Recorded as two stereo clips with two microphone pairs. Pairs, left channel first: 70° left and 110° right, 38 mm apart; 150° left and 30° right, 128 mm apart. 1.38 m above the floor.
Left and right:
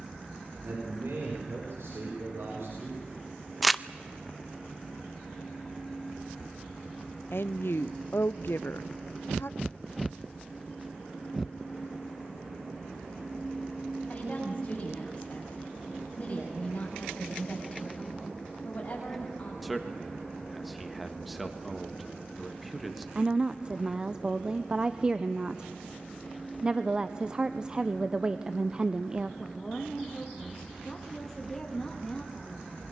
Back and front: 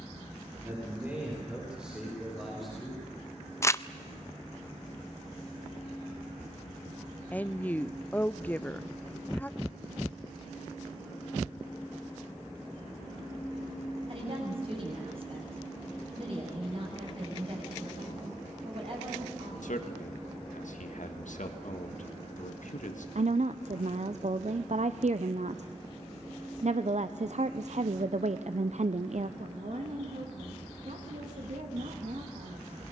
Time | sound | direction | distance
0.6 | a man speaking | 100° right | 4 m
3.6 | crumpling | 170° left | 0.5 m
7.3 | a woman speaking | 70° left | 0.5 m
14.1 | a woman speaking | 15° left | 8 m
19.6 | a man speaking | 165° left | 1.9 m
23.1 | a woman speaking | 45° right | 0.7 m
29.4 | a woman speaking | 5° right | 2 m